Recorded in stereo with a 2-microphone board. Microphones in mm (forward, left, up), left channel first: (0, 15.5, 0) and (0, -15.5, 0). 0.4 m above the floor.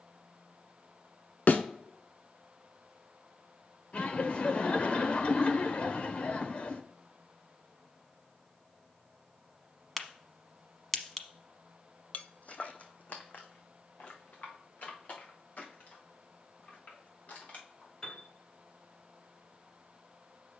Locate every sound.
1.5 s a thud: 70° left (ahead or behind), 0.7 m
3.9 s laughter: 40° left (ahead or behind), 1.0 m
10.0 s a crack: 5° left (ahead or behind), 0.9 m
12.1 s footsteps: 45° left (ahead or behind), 0.5 m; by 17.9 s 55° left (ahead or behind), 4.5 m
18.0 s a piano: 30° left (ahead or behind), 1.7 m